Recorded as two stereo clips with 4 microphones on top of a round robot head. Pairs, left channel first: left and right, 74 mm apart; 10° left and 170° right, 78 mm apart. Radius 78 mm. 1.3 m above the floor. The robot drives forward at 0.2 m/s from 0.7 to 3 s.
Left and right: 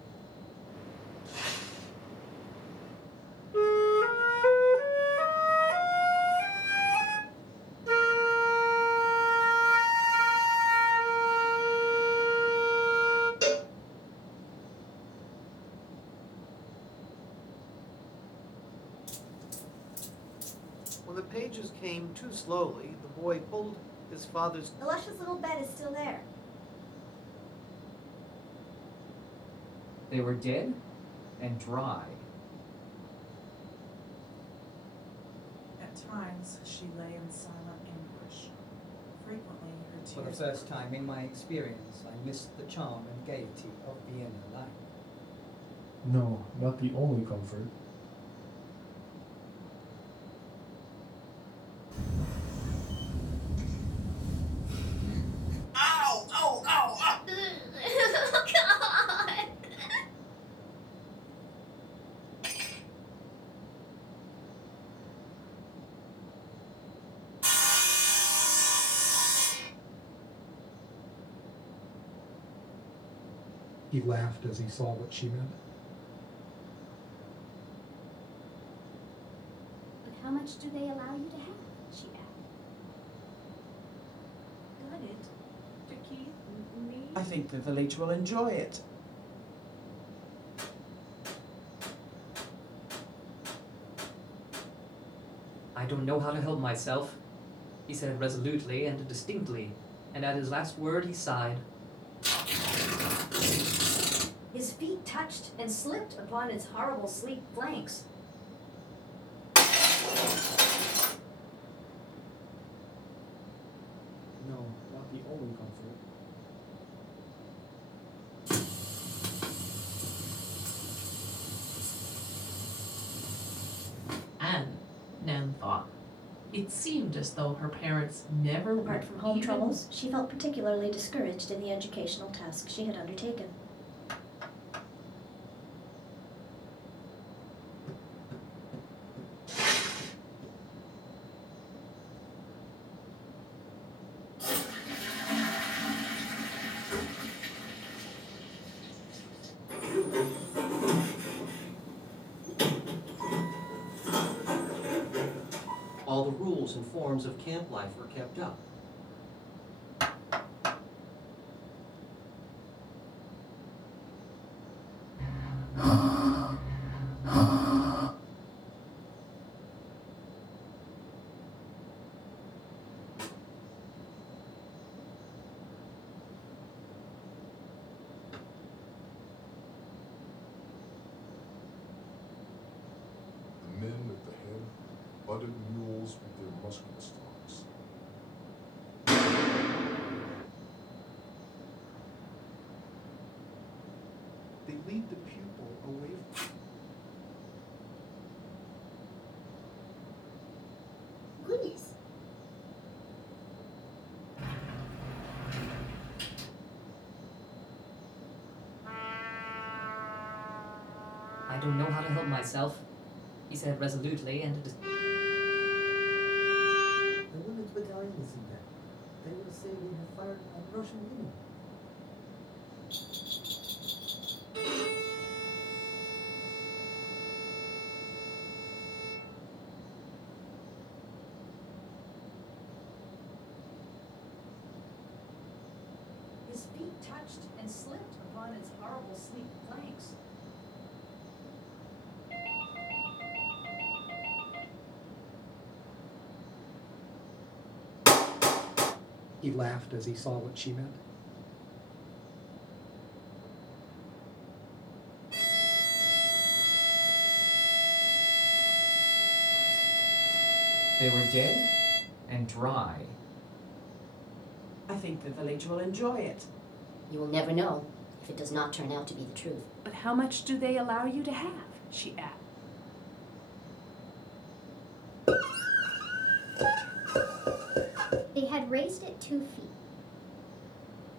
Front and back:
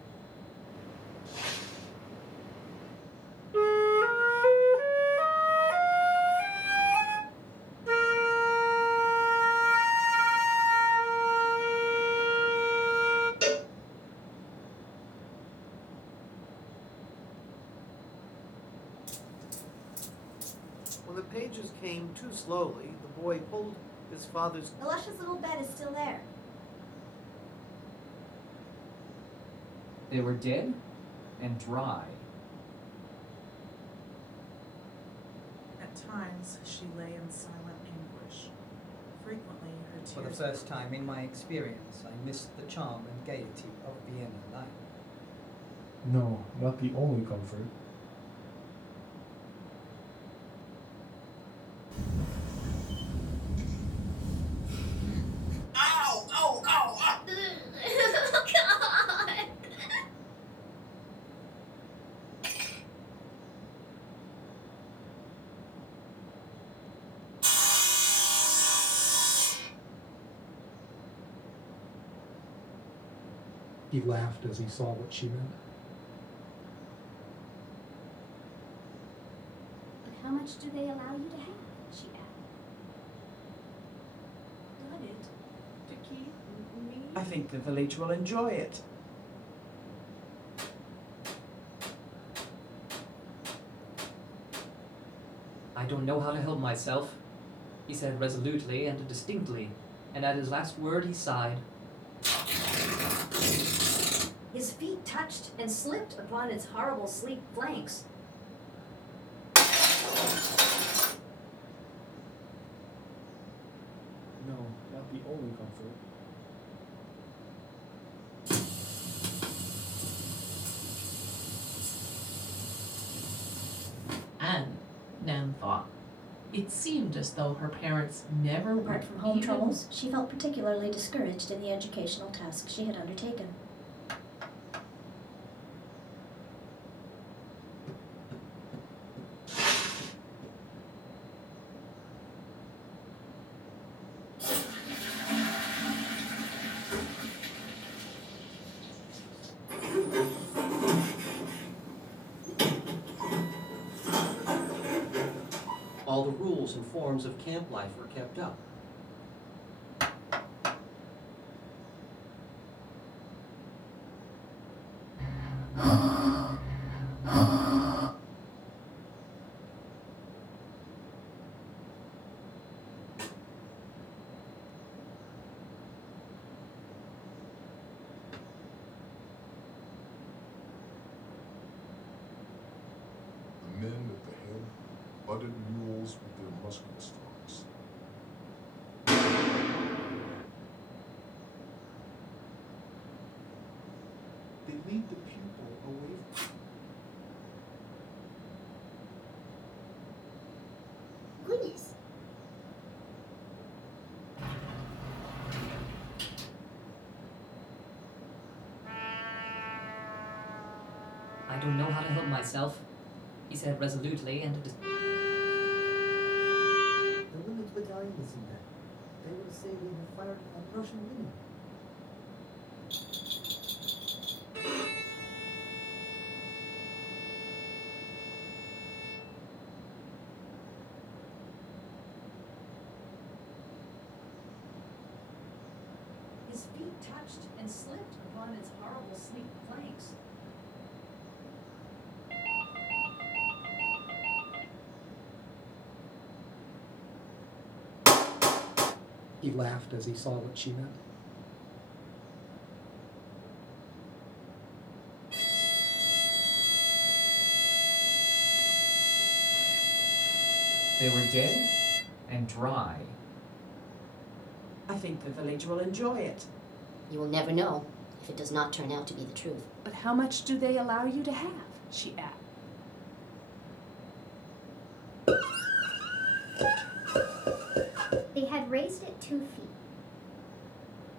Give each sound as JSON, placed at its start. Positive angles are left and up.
{"t": 1.2, "sound": "a whoosh", "azimuth_deg": -10, "distance_m": 1.1}
{"t": 3.5, "sound": "a flute", "azimuth_deg": 130, "distance_m": 0.5}
{"t": 7.9, "sound": "a flute", "azimuth_deg": -110, "distance_m": 0.7}
{"t": 13.4, "sound": "a cowbell", "azimuth_deg": -145, "distance_m": 1.0}
{"t": 19.1, "sound": "dripping", "azimuth_deg": 180, "distance_m": 1.5}
{"t": 21.1, "sound": "a man speaking", "azimuth_deg": 40, "distance_m": 0.5}
{"t": 24.8, "sound": "a woman speaking", "azimuth_deg": 170, "distance_m": 1.0}
{"t": 30.1, "sound": "a man speaking", "azimuth_deg": 150, "distance_m": 1.3}
{"t": 35.8, "sound": "a woman speaking", "azimuth_deg": 130, "distance_m": 1.3}
{"t": 40.1, "sound": "a man speaking", "azimuth_deg": 130, "distance_m": 0.7}
{"t": 46.0, "sound": "a man speaking", "azimuth_deg": -110, "distance_m": 1.1}
{"t": 51.9, "sound": "a camera shutter", "azimuth_deg": -165, "distance_m": 1.0}
{"t": 55.7, "sound": "a shout", "azimuth_deg": 180, "distance_m": 1.0}
{"t": 57.3, "sound": "crying", "azimuth_deg": -170, "distance_m": 1.7}
{"t": 62.4, "sound": "cutlery clinking", "azimuth_deg": -170, "distance_m": 1.3}
{"t": 67.4, "sound": "sawing", "azimuth_deg": -155, "distance_m": 0.6}
{"t": 73.9, "sound": "a man speaking", "azimuth_deg": 165, "distance_m": 2.0}
{"t": 80.0, "sound": "a woman speaking", "azimuth_deg": -135, "distance_m": 0.6}
{"t": 84.8, "sound": "a woman speaking", "azimuth_deg": 165, "distance_m": 1.9}
{"t": 87.2, "sound": "a woman speaking", "azimuth_deg": -105, "distance_m": 0.7}
{"t": 90.6, "sound": "a gunshot", "azimuth_deg": 175, "distance_m": 1.3}
{"t": 95.8, "sound": "a man speaking", "azimuth_deg": 180, "distance_m": 0.7}
{"t": 102.2, "sound": "tearing paper", "azimuth_deg": -170, "distance_m": 1.5}
{"t": 104.5, "sound": "a woman speaking", "azimuth_deg": 165, "distance_m": 1.3}
{"t": 109.5, "sound": "breaking glass", "azimuth_deg": 145, "distance_m": 2.0}
{"t": 114.4, "sound": "a man speaking", "azimuth_deg": 135, "distance_m": 1.5}
{"t": 118.5, "sound": "a running tap", "azimuth_deg": 180, "distance_m": 0.7}
{"t": 124.4, "sound": "a woman speaking", "azimuth_deg": -175, "distance_m": 1.9}
{"t": 128.8, "sound": "a woman speaking", "azimuth_deg": -165, "distance_m": 0.9}
{"t": 134.1, "sound": "knocking", "azimuth_deg": 145, "distance_m": 1.3}
{"t": 137.9, "sound": "footsteps", "azimuth_deg": 115, "distance_m": 1.4}
{"t": 139.5, "sound": "a whoosh", "azimuth_deg": 175, "distance_m": 1.7}
{"t": 144.4, "sound": "a toilet flushing", "azimuth_deg": -170, "distance_m": 1.5}
{"t": 149.7, "sound": "a sliding door", "azimuth_deg": 150, "distance_m": 1.7}
{"t": 156.1, "sound": "a man speaking", "azimuth_deg": -165, "distance_m": 1.3}
{"t": 160.0, "sound": "knocking", "azimuth_deg": -130, "distance_m": 1.1}
{"t": 165.2, "sound": "breathing", "azimuth_deg": 150, "distance_m": 2.0}
{"t": 173.2, "sound": "a snare drum", "azimuth_deg": 140, "distance_m": 2.0}
{"t": 178.3, "sound": "a drawer", "azimuth_deg": 140, "distance_m": 1.2}
{"t": 183.6, "sound": "a man speaking", "azimuth_deg": 140, "distance_m": 1.5}
{"t": 189.1, "sound": "a gunshot", "azimuth_deg": 55, "distance_m": 0.8}
{"t": 194.7, "sound": "a man speaking", "azimuth_deg": 180, "distance_m": 0.8}
{"t": 196.3, "sound": "tape being pulled", "azimuth_deg": 175, "distance_m": 0.6}
{"t": 201.4, "sound": "a woman speaking", "azimuth_deg": 145, "distance_m": 0.6}
{"t": 204.4, "sound": "a sliding door", "azimuth_deg": 155, "distance_m": 2.0}
{"t": 208.8, "sound": "a trumpet", "azimuth_deg": 170, "distance_m": 1.6}
{"t": 211.5, "sound": "a man speaking", "azimuth_deg": -145, "distance_m": 0.7}
{"t": 214.8, "sound": "a violin", "azimuth_deg": -165, "distance_m": 1.0}
{"t": 217.3, "sound": "a man speaking", "azimuth_deg": 170, "distance_m": 1.9}
{"t": 222.9, "sound": "a bell", "azimuth_deg": -165, "distance_m": 0.6}
{"t": 224.5, "sound": "a violin", "azimuth_deg": -105, "distance_m": 0.6}
{"t": 236.5, "sound": "a woman speaking", "azimuth_deg": -170, "distance_m": 1.7}
{"t": 242.3, "sound": "a ringtone", "azimuth_deg": 140, "distance_m": 1.0}
{"t": 248.1, "sound": "a clap", "azimuth_deg": 140, "distance_m": 1.7}
{"t": 249.4, "sound": "a man speaking", "azimuth_deg": -170, "distance_m": 0.7}
{"t": 255.3, "sound": "a violin", "azimuth_deg": -145, "distance_m": 0.8}
{"t": 261.0, "sound": "a man speaking", "azimuth_deg": -115, "distance_m": 1.2}
{"t": 264.9, "sound": "a woman speaking", "azimuth_deg": 155, "distance_m": 1.2}
{"t": 267.1, "sound": "a woman speaking", "azimuth_deg": 155, "distance_m": 0.9}
{"t": 269.9, "sound": "a woman speaking", "azimuth_deg": -150, "distance_m": 0.5}
{"t": 275.3, "sound": "a scream", "azimuth_deg": -140, "distance_m": 0.6}
{"t": 278.4, "sound": "a woman speaking", "azimuth_deg": -110, "distance_m": 0.7}